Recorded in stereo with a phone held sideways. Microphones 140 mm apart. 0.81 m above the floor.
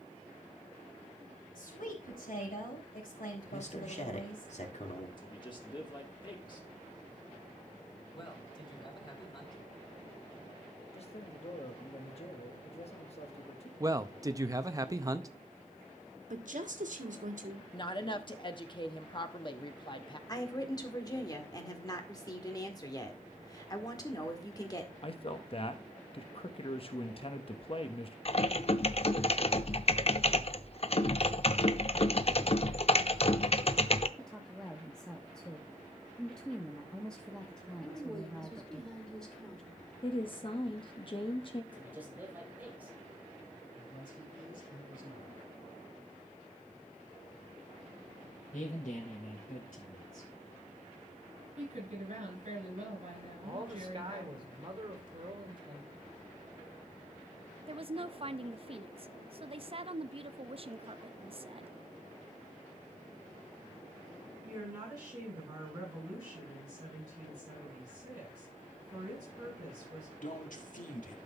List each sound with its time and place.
1.6 s a woman speaking: 80° left, 3.5 m
3.5 s a man speaking: 55° left (ahead or behind), 2 m
5.2 s a man speaking: 35° left (ahead or behind), 2 m
8.1 s a man speaking: 35° left (ahead or behind), 3 m
10.9 s a man speaking: 45° left (ahead or behind), 1.5 m
13.8 s a man speaking: 25° right (ahead or behind), 0.6 m
16.3 s a woman speaking: 65° right (ahead or behind), 1.8 m
17.7 s a woman speaking: 35° left (ahead or behind), 0.9 m
20.3 s a woman speaking: 30° left (ahead or behind), 1.8 m
25.0 s a man speaking: 40° left (ahead or behind), 1.0 m
28.2 s typing on a keyboard: 45° left (ahead or behind), 0.5 m
34.2 s a woman speaking: 5° left (ahead or behind), 1.1 m
37.8 s a woman speaking: 5° left (ahead or behind), 2.5 m
40.0 s a woman speaking: 35° left (ahead or behind), 0.8 m
41.7 s a man speaking: 10° right (ahead or behind), 4.5 m
43.8 s a man speaking: 80° left, 5 m
48.5 s a man speaking: 75° left (ahead or behind), 3 m
51.6 s a woman speaking: 55° right (ahead or behind), 5.5 m
53.4 s a man speaking: 35° right (ahead or behind), 2.5 m
57.7 s a woman speaking: 40° right (ahead or behind), 0.5 m
64.4 s a woman speaking: 25° right (ahead or behind), 8 m
70.2 s a man speaking: 65° left (ahead or behind), 1.7 m